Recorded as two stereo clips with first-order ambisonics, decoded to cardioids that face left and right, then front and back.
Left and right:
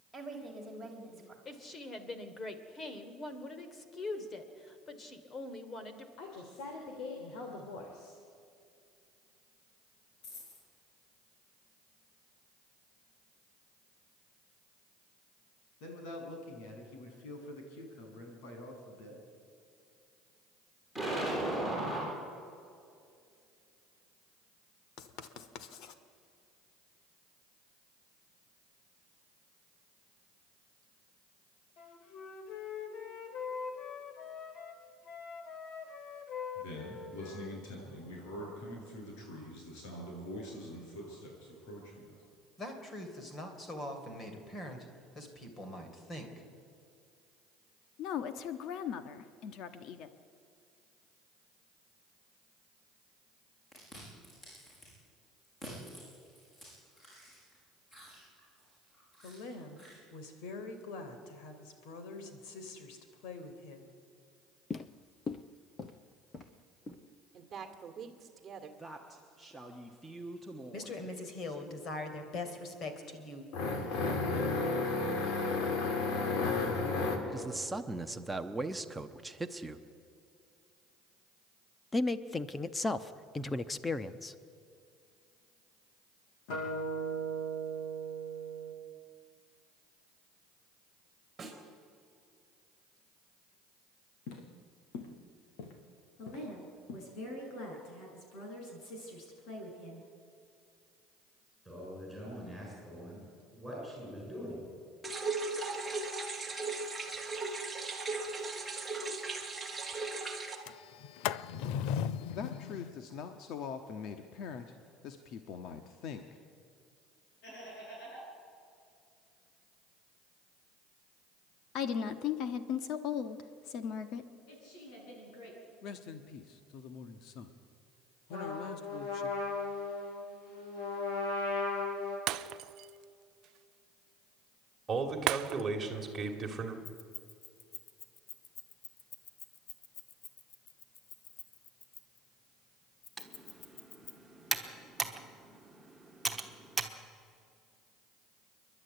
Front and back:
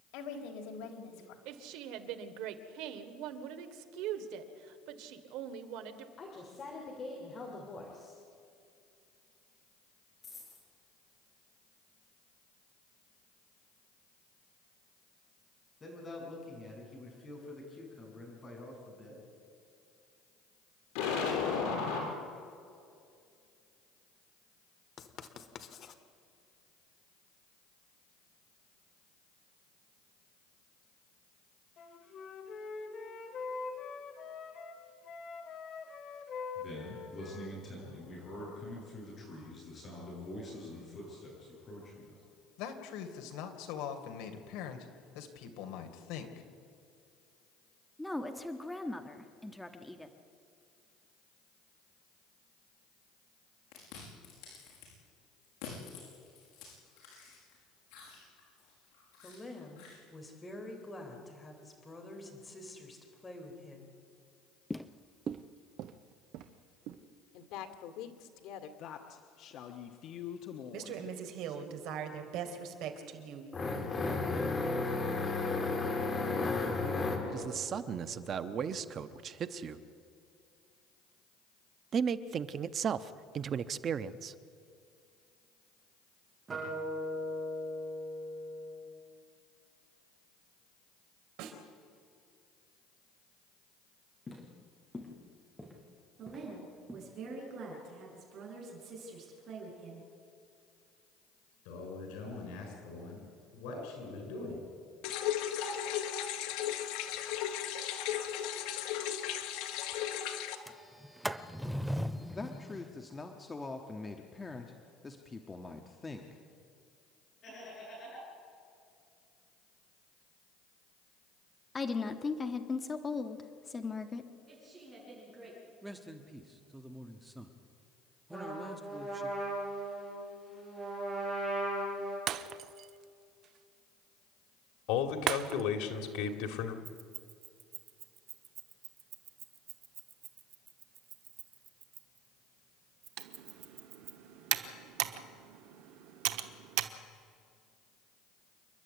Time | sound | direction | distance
0.1 | a woman speaking | straight ahead | 3.5 m
1.4 | a woman speaking | 160° left | 1.8 m
6.2 | a woman speaking | 70° left | 3 m
10.2 | a dropped coin | 70° left | 5.5 m
15.8 | a man speaking | 80° left | 5.5 m
20.9 | an explosion | 5° left | 6 m
25.0 | writing | 60° left | 1.2 m
31.8 | a flute | 55° left | 2.5 m
36.5 | a man speaking | 70° left | 9 m
42.6 | a man speaking | 25° left | 2.5 m
48.0 | a woman speaking | 90° left | 0.9 m
53.7 | chewing | 20° left | 9 m
59.2 | a woman speaking | 80° left | 3 m
64.7 | footsteps | 70° left | 0.6 m
67.3 | a woman speaking | 25° right | 2.0 m
68.8 | a woman speaking | straight ahead | 1.2 m
70.7 | a woman speaking | 145° left | 2.5 m
73.5 | a drill | 70° left | 2.5 m
77.3 | a man speaking | 170° right | 0.8 m
81.9 | a man speaking | 155° left | 0.6 m
86.5 | a guitar | 110° left | 8 m
91.4 | a snare drum | 165° right | 4 m
94.3 | footsteps | 80° left | 3.5 m
96.2 | a woman speaking | 125° left | 6.5 m
101.7 | a man speaking | 5° left | 7.5 m
105.0 | dripping | 5° right | 1.8 m
110.7 | a sliding door | 95° left | 0.5 m
112.3 | a man speaking | 75° left | 1.0 m
117.4 | laughter | 60° left | 10 m
121.8 | a woman speaking | 75° left | 1.2 m
124.5 | a woman speaking | 105° left | 8 m
125.8 | a man speaking | 100° left | 1.1 m
128.3 | a trumpet | 90° left | 7 m
132.3 | breaking glass | 130° right | 0.6 m
134.9 | a man speaking | 15° right | 2.5 m
136.8 | keys jangling | 135° left | 1.3 m
143.2 | typing on a keyboard | 175° right | 1.1 m